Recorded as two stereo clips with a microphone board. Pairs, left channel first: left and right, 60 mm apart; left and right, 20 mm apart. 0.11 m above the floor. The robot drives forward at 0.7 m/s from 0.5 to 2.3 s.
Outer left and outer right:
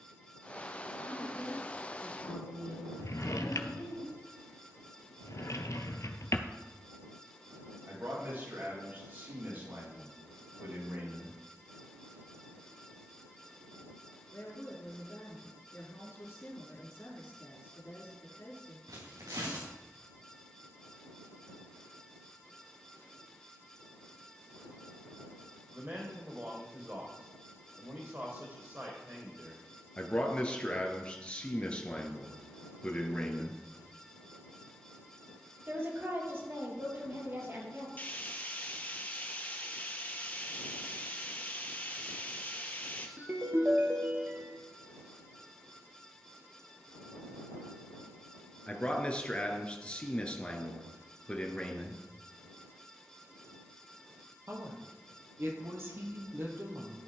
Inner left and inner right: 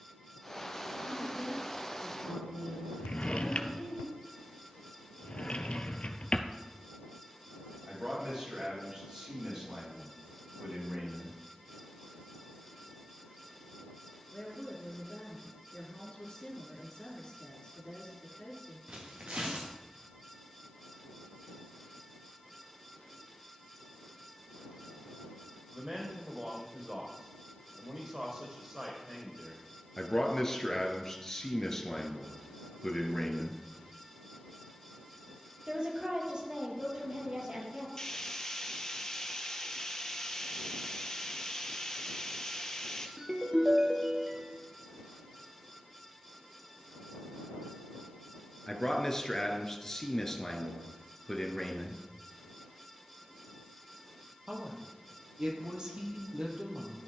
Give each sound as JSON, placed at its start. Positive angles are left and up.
{"t": 1.0, "sound": "a woman speaking", "side_deg": 55, "distance_m": 4.0}
{"t": 3.0, "sound": "a drawer", "side_deg": 60, "distance_m": 0.8}
{"t": 7.9, "sound": "a man speaking", "side_deg": -35, "distance_m": 6.0}
{"t": 14.3, "sound": "a woman speaking", "side_deg": 40, "distance_m": 5.5}
{"t": 18.9, "sound": "tearing paper", "side_deg": -80, "distance_m": 3.0}
{"t": 25.7, "sound": "a man speaking", "side_deg": -30, "distance_m": 3.5}
{"t": 30.0, "sound": "a man speaking", "side_deg": 20, "distance_m": 1.6}
{"t": 35.7, "sound": "a woman speaking", "side_deg": -40, "distance_m": 3.5}
{"t": 38.0, "sound": "frying", "side_deg": 25, "distance_m": 1.4}
{"t": 43.2, "sound": "a ringtone", "side_deg": -35, "distance_m": 1.7}
{"t": 48.7, "sound": "a man speaking", "side_deg": 20, "distance_m": 1.5}
{"t": 54.5, "sound": "a woman speaking", "side_deg": -40, "distance_m": 2.5}